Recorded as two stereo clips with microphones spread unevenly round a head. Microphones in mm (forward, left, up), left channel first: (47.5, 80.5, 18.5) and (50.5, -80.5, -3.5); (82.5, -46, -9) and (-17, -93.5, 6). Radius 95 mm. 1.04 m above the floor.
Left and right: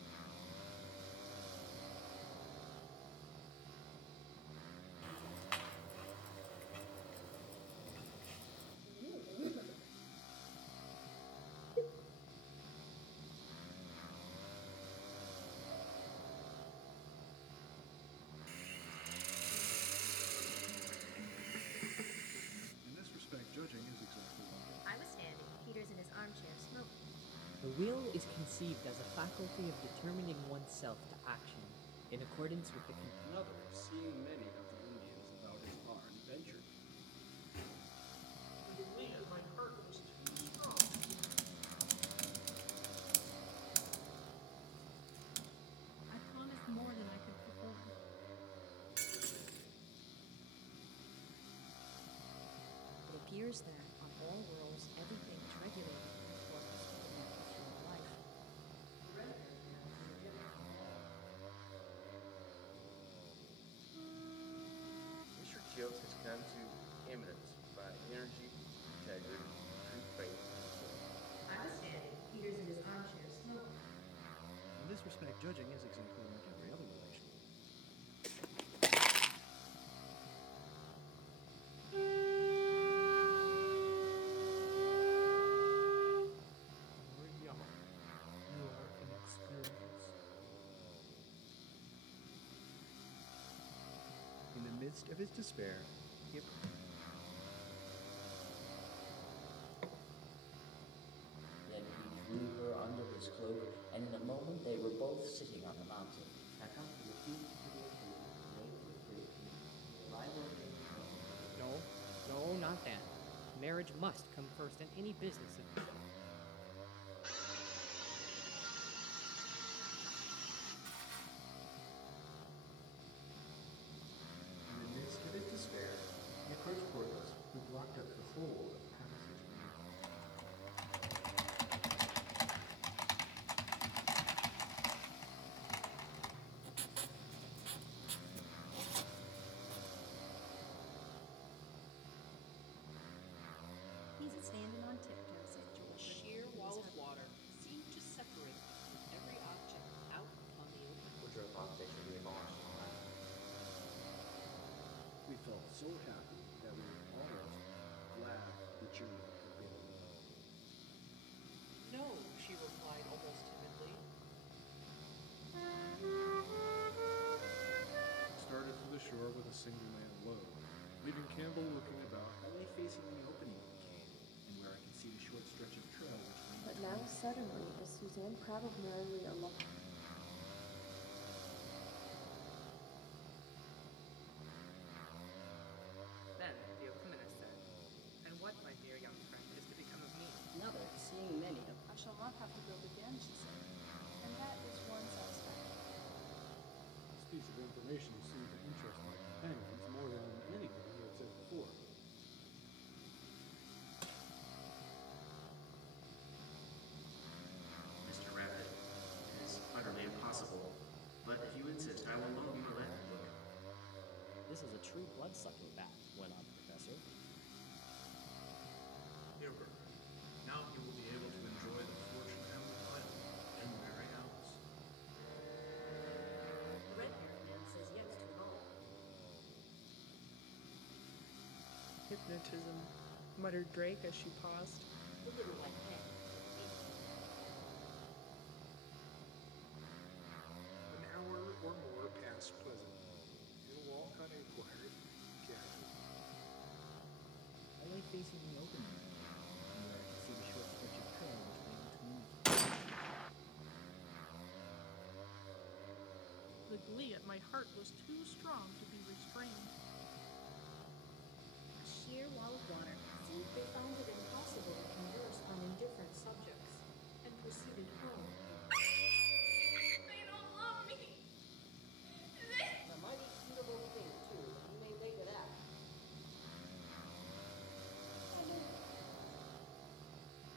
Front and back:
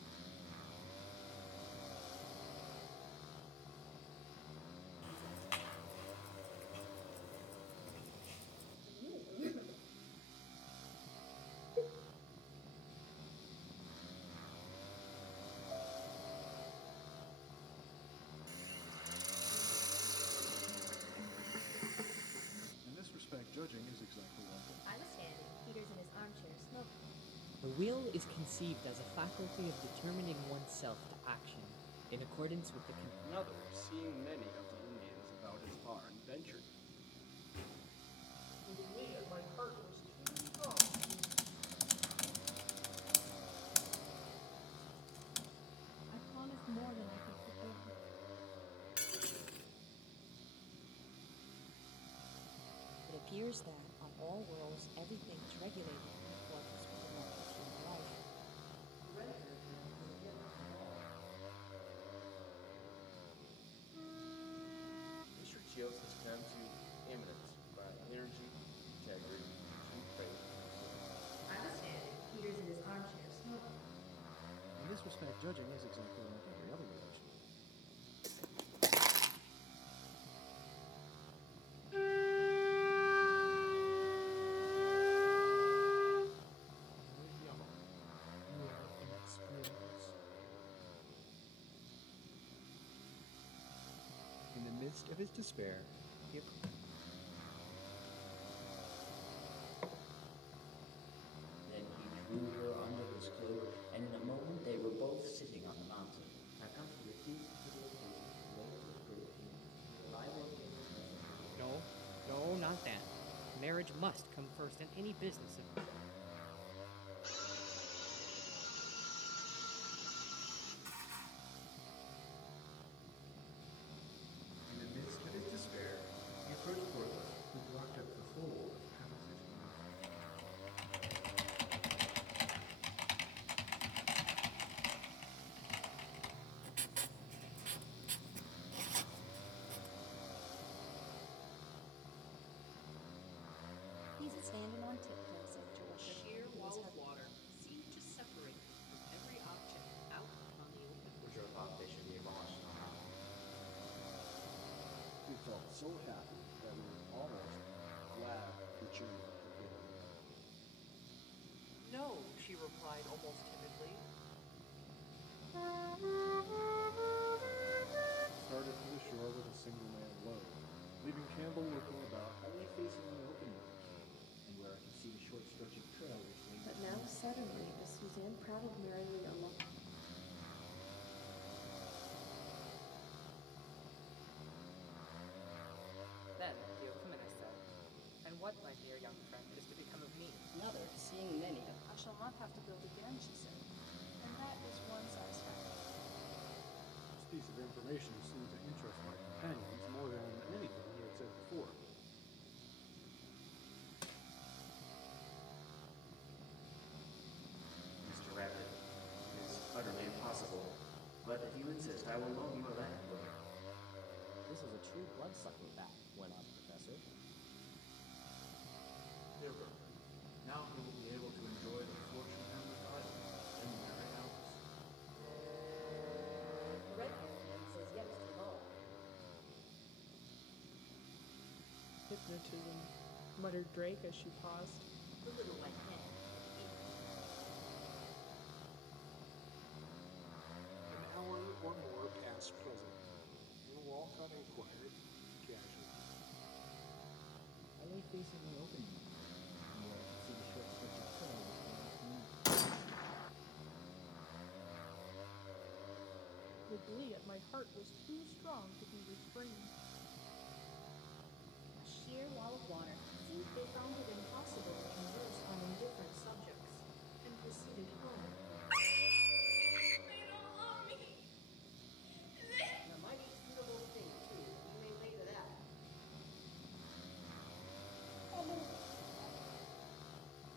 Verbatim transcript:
Judging is exactly like it. I was standing, Peter's in his armchair smoking. The will is conceived as a faculty of determining oneself to action in accordance with the... Another, seeing many of the Indians about his barn, ventured. With me, as my heart was too strong. I promised more than I could fulfill. It appears that on all worlds, everything is regulated in accordance with the natural stream of life. Mister Childs has come to eminence by energy, integrity, true faith, and soul. I was standing, Peter's in his armchair smoking. In this respect, judging is exactly like every other relation. In the midst of his despair, he... Then he drew her under his cloak, and in a moment they were both sitting on the mountain. I come to the feet to the occasion, made with great peace. I will give you No, no, not that. Marriage must come first in any business. Despair, he approached Porthos, who blocked up the whole of the conversation. He's standing on tiptoe, said George. The sheer wall of water seemed to separate from every object out on the open. Would you have thought they should be abolished in Ohio? We felt so happy that we were almost glad the journey had been. No, she replied almost timidly. Started for the shore with a single man load, leaving Campbell looking about. I lay facing the opening of the cave, and where I could see the short stretch of trail between. But now suddenly, as Suzanne prattled merrily along. Then the Okumena said, "And what, my dear young friend, is to become of me?" Another, seeing many of I shall not have to build again, she said. And that is one satisfaction. This piece of information seemed to interest my companions more than anything he had said before. Mister Rabbit, it is utterly impossible, but if you insist, I will loan you a Latin book. This is a true blood-sucking bat, went on the professor. Here, Burke. Now you will be able to enjoy the fortune and the title and marry Alice. The red-haired man says yes to it all. Hypnotism, muttered Drake as she paused. A little like that. An hour or more past present. Walcott inquired, casually. I lay facing the opening, and where I could see the short stretch of trail between. The glee at my heart was too strong to be restrained. A sheer wall of water seemed they found it impossible to converse on indifferent subjects, and proceeded home. They don't love me! A mighty suitable thing, too. You may lay to that.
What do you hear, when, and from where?
5.0 s ticking: 5° left, 6.5 m
8.9 s laughter: 155° right, 2 m
11.8 s a cowbell: 150° left, 0.5 m
15.7 s a piano: 120° right, 1.9 m
18.5 s a hiss: 95° right, 0.8 m
22.8 s a man speaking: 100° right, 1.9 m
24.9 s a woman speaking: 75° left, 1.4 m
27.6 s a man speaking: 130° right, 0.6 m
33.2 s a man speaking: 75° right, 2.5 m
35.6 s knocking: 55° left, 3 m
38.6 s a woman speaking: 105° left, 6 m
40.3 s typing on a keyboard: 65° right, 1.2 m
46.1 s a woman speaking: 85° left, 1.8 m
49.0 s breaking glass: 75° right, 3 m
53.1 s a woman speaking: 115° right, 1.1 m
59.0 s a woman speaking: 70° left, 7.5 m
63.9 s a flute: 70° right, 0.8 m
65.3 s a man speaking: 5° right, 4 m
71.5 s a woman speaking: 60° left, 7 m
74.8 s a man speaking: 105° right, 0.7 m
78.2 s a pop: 170° right, 0.6 m
81.9 s a flute: 65° right, 0.6 m
87.0 s a woman speaking: 10° right, 3 m
89.6 s chopping: 20° right, 1.3 m
94.5 s a man speaking: 130° right, 1.1 m
96.6 s a thud: 90° right, 1.0 m
101.7 s a man speaking: 30° left, 6.5 m
106.5 s a man speaking: 5° left, 8 m
111.6 s a man speaking: 145° right, 0.7 m
115.8 s a snare drum: 115° left, 2.5 m
117.2 s a scream: 5° right, 9.5 m
120.8 s dishes clattering: 90° right, 3.5 m
124.7 s a man speaking: 25° left, 9 m
129.9 s typing on a keyboard: 25° left, 2.5 m
136.3 s writing: 155° right, 0.9 m
144.2 s a woman speaking: 105° right, 3 m
145.9 s a woman speaking: 45° left, 3 m
151.2 s a man speaking: 25° left, 4 m
155.3 s a man speaking: 125° right, 2 m
161.8 s a woman speaking: 50° right, 3.5 m
165.5 s a flute: 90° right, 0.7 m
168.4 s a man speaking: 125° left, 1.8 m
172.4 s a man speaking: 85° left, 2.5 m
176.6 s a woman speaking: 25° left, 2.5 m
179.6 s a snare drum: 50° right, 1.5 m
186.4 s a man speaking: 105° right, 2.5 m
190.5 s a man speaking: 130° right, 2 m
191.9 s a woman speaking: 25° right, 3.5 m
197.1 s a man speaking: 45° right, 2.5 m
204.0 s crushing: 30° right, 1.7 m
208.0 s a man speaking: 95° left, 8 m
214.5 s a man speaking: 145° left, 0.6 m
219.4 s a man speaking: 95° left, 5 m
225.2 s a violin: 130° left, 2.5 m
226.9 s a woman speaking: 110° left, 5.5 m
232.1 s a woman speaking: 60° left, 0.8 m
235.2 s a woman speaking: 50° left, 4.5 m
240.9 s a man speaking: 130° right, 2.5 m
247.8 s a man speaking: 140° left, 1.1 m
252.4 s a gunshot: straight ahead, 0.7 m
256.7 s a woman speaking: 95° left, 0.7 m
261.8 s a woman speaking: 140° left, 2.0 m
263.6 s a woman speaking: 55° left, 4 m
268.7 s a scream: 85° right, 1.8 m
270.1 s crying: 5° left, 7.5 m
272.8 s a man speaking: 30° left, 4.5 m
278.1 s a child speaking: 110° left, 5 m